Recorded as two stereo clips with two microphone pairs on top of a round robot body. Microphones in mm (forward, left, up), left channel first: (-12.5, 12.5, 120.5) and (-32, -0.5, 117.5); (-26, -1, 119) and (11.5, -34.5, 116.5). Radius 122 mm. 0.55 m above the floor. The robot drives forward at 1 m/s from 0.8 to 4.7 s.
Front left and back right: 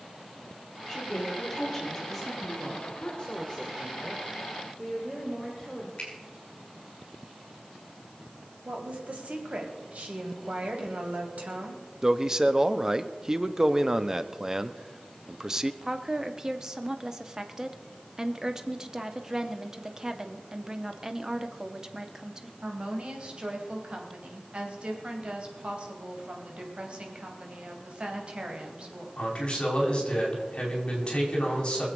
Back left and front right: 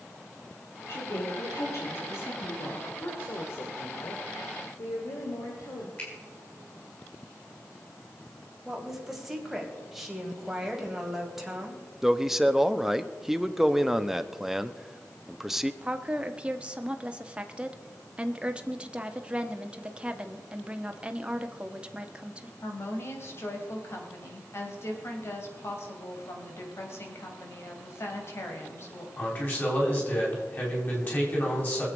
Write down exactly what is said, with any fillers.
Should give attention to the second book, not solely September. Were you really more intelligent? What was the secret? She inquired in a low tone. So he said all right, he would go in on that plan and proceed. Parker appeared somewhat less affected and urged me to dive at random into the cabin and bring up any article which might come to harmonious, joyful company, as different as possible from the depressing company of the sanitariums. Aunt Drusilla is dead, having been taken on the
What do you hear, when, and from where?
0.9 s a woman speaking: 95° left, 7 m; by 2.9 s 110° left, 7.5 m
3.0 s a woman speaking: 85° left, 2.5 m; by 5.9 s 125° left, 2.5 m
6.0 s a finger snap: 80° left, 5.5 m
8.7 s a woman speaking: 130° right, 3 m
12.0 s a man speaking: 115° right, 1.0 m
15.8 s a woman speaking: 100° right, 1.5 m
22.6 s a woman speaking: 170° left, 3 m
29.2 s a man speaking: 85° left, 4.5 m